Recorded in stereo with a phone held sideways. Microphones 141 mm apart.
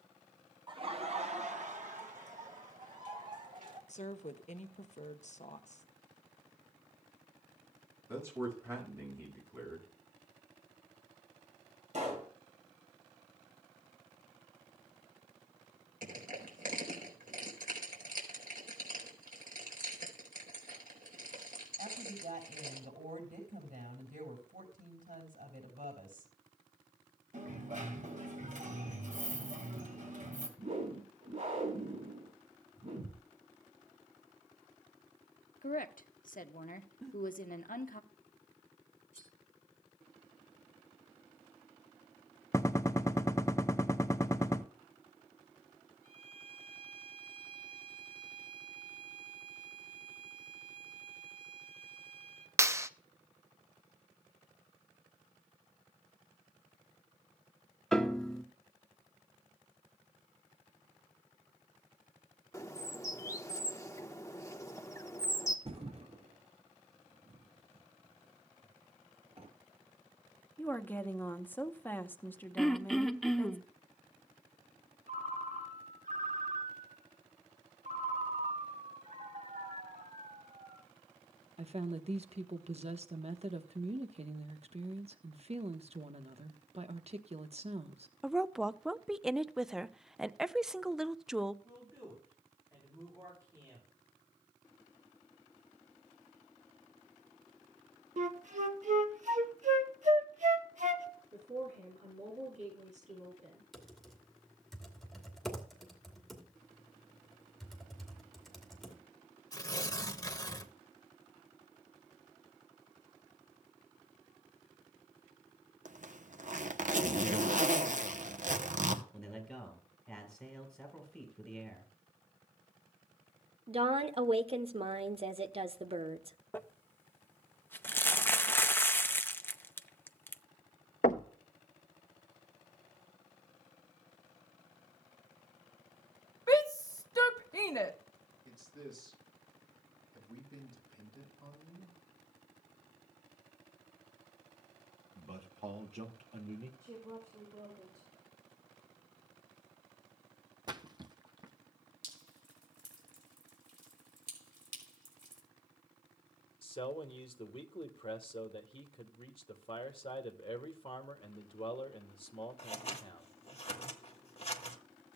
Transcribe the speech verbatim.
Serve with any preferred sauce. That's worth patenting, he declared. After we got in, the ore did come down, and there were fourteen tons of it above us. Correct, said Warner, who was in an uncom... You are getting on so fast, Mister Dallman. I found that these people possessed a method of communicating their experience and feelings to one another by articulate sounds. A rope walk won't be in it with her, and every single little jewel... We'll do it, and move our camp. Before him, a mobile gateway stood open. When they let go, Had sailed several feet through the air. Dawn awakens minds as it does the birds. Peanut! It's this. Have we been dependent on you? But Paul jumped underneath. She abruptly broke it. Selwyn used the weekly press so that he could reach the fireside of every farmer and the dweller in the small country town.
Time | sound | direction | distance
0.7 | laughter | 35° right (ahead or behind) | 0.5 m
3.9 | a woman speaking | 55° left (ahead or behind) | 1.0 m
8.1 | a man speaking | 20° right (ahead or behind) | 6 m
11.9 | a pop | 60° right (ahead or behind) | 4.5 m
16.0 | crushing | 85° right | 4 m
21.8 | a woman speaking | 75° right (ahead or behind) | 7 m
27.3 | a dropped coin | 65° right (ahead or behind) | 3 m
30.6 | a whoosh | 60° right (ahead or behind) | 3.5 m
35.6 | a woman speaking | 75° left (ahead or behind) | 1.0 m
37.0 | a giggle | centre (ahead or behind) | 3 m
39.1 | cutlery clinking | 70° right (ahead or behind) | 4 m
42.5 | a gunshot | 20° left (ahead or behind) | 0.7 m
46.0 | a violin | 85° right | 6 m
52.6 | a clap | 20° right (ahead or behind) | 0.6 m
57.9 | a piano | 5° left (ahead or behind) | 1.0 m
62.5 | a bird | 20° left (ahead or behind) | 1.0 m
65.7 | a thud | 45° right (ahead or behind) | 4 m
70.6 | a woman speaking | 15° left (ahead or behind) | 0.9 m
72.6 | throat clearing | centre (ahead or behind) | 0.8 m
75.1 | a ringtone | 90° right | 6.5 m
81.6 | a woman speaking | 50° right (ahead or behind) | 1.1 m
88.2 | a woman speaking | 5° right (ahead or behind) | 0.6 m
91.6 | a man speaking | 20° right (ahead or behind) | 7.5 m
98.2 | a flute | 60° right (ahead or behind) | 1.1 m
101.3 | a woman speaking | 60° right (ahead or behind) | 8 m
103.7 | typing on a keyboard | centre (ahead or behind) | 2.5 m
109.5 | tearing paper | 25° left (ahead or behind) | 1.1 m
115.8 | a zipper | 65° right (ahead or behind) | 0.9 m
119.1 | a man speaking | 5° left (ahead or behind) | 5 m
123.7 | a woman speaking | 45° right (ahead or behind) | 1.0 m
126.5 | crumpling | 15° left (ahead or behind) | 0.6 m
131.0 | knocking | 65° left (ahead or behind) | 0.8 m
136.5 | a shout | 25° left (ahead or behind) | 1.2 m
138.4 | a man speaking | 30° right (ahead or behind) | 5.5 m
145.2 | a man speaking | 50° right (ahead or behind) | 2 m
146.8 | a woman speaking | 25° right (ahead or behind) | 2.5 m
150.7 | a splash | 30° right (ahead or behind) | 0.7 m
152.0 | dripping | 75° right (ahead or behind) | 4.5 m
156.6 | a man speaking | 40° left (ahead or behind) | 1.5 m
162.6 | scissors | 45° left (ahead or behind) | 1.4 m